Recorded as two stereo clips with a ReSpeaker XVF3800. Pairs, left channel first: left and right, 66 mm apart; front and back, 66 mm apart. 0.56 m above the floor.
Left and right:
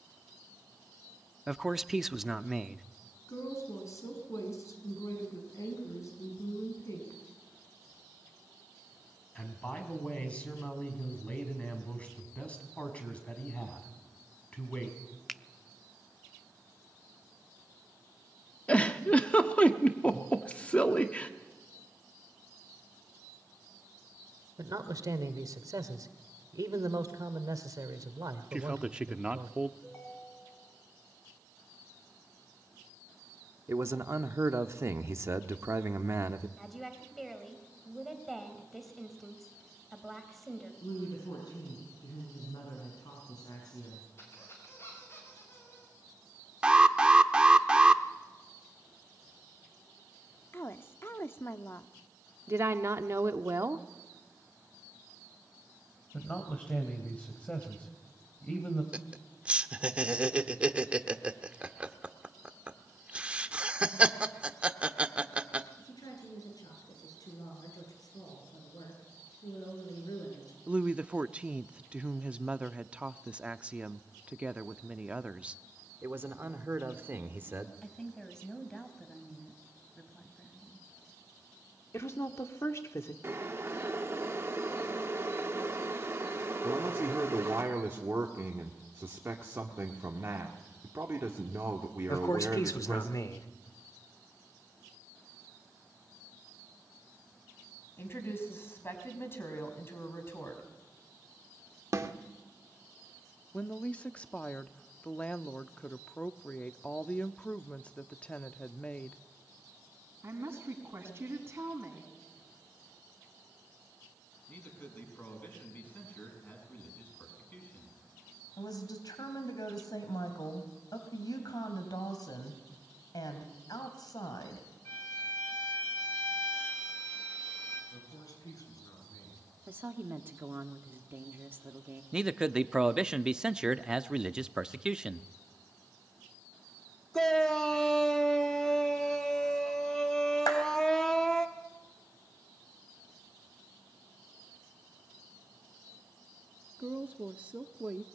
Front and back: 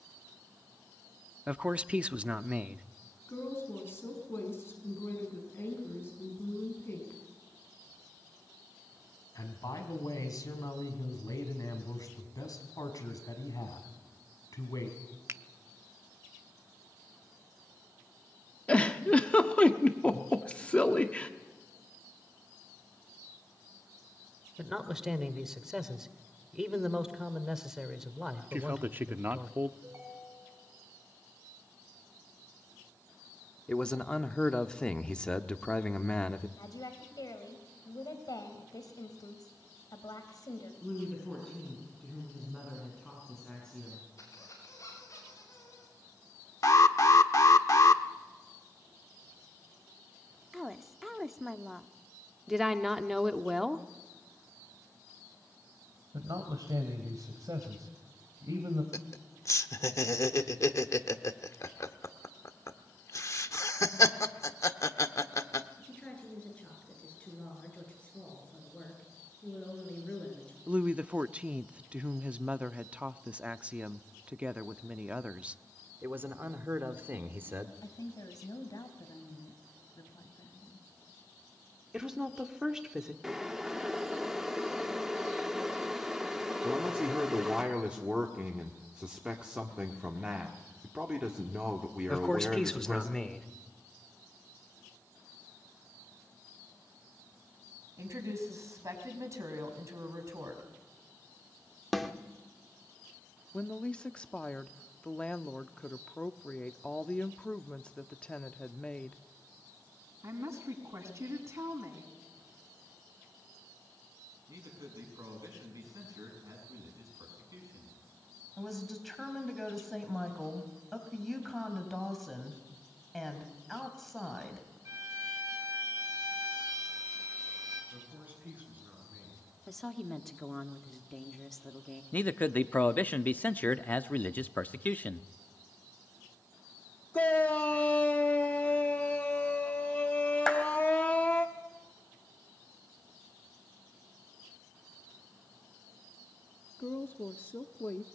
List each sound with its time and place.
1.5 s a man speaking: 165° right, 0.6 m
3.3 s a woman speaking: 50° left, 5.5 m
9.3 s a man speaking: 20° left, 4.5 m
15.3 s a finger snap: straight behind, 0.5 m
18.7 s a giggle: 45° left, 1.2 m
24.6 s a man speaking: 100° right, 1.9 m
28.5 s a man speaking: 155° right, 0.7 m
29.8 s a ringtone: 135° left, 4 m
33.7 s a man speaking: 70° right, 0.9 m
36.6 s a woman speaking: straight ahead, 3.5 m
40.8 s a woman speaking: 80° left, 6.5 m
44.2 s a squeak: 40° left, 9 m
46.6 s an alarm: 15° right, 1.0 m
50.5 s a woman speaking: 95° left, 0.9 m
52.5 s a woman speaking: 100° right, 1.0 m
56.1 s a man speaking: 160° left, 2.5 m
58.9 s laughter: 20° right, 1.3 m
65.8 s a woman speaking: 75° left, 8.5 m
70.7 s a woman speaking: 135° right, 0.6 m
76.0 s a man speaking: 135° right, 1.6 m
77.8 s a woman speaking: 10° left, 3.5 m
81.9 s a woman speaking: 105° left, 1.6 m
83.2 s boiling: 100° right, 1.4 m
86.6 s a man speaking: 115° right, 1.7 m
92.1 s a man speaking: 80° left, 1.6 m
98.0 s a woman speaking: 140° left, 4.5 m
101.9 s a snare drum: 90° right, 1.6 m
103.5 s a woman speaking: 50° left, 0.7 m
110.2 s a woman speaking: 140° right, 4.5 m
114.5 s a man speaking: 150° left, 6.5 m
118.6 s a woman speaking: 90° left, 3 m
124.8 s a violin: 140° left, 7 m
127.9 s a man speaking: 115° left, 8 m
129.7 s a woman speaking: 85° right, 1.3 m
132.1 s a man speaking: 25° right, 0.6 m
137.1 s a shout: 20° left, 1.2 m
140.5 s a clap: 80° left, 3 m
146.8 s a woman speaking: 35° right, 0.8 m